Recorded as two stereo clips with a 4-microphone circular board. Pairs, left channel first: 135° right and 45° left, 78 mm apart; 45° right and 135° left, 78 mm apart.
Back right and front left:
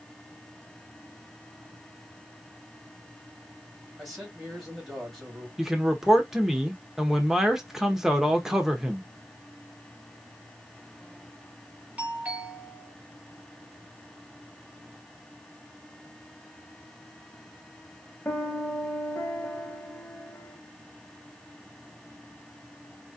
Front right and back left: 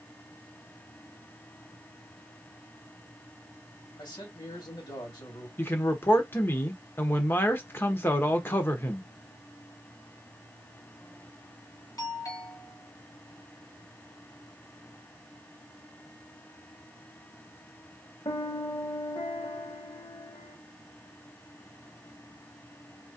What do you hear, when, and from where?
4.0 s a man speaking: 45° right, 2.5 m
5.6 s a man speaking: 35° right, 0.9 m
12.0 s a doorbell: 20° right, 3 m
18.2 s a piano: 70° right, 0.9 m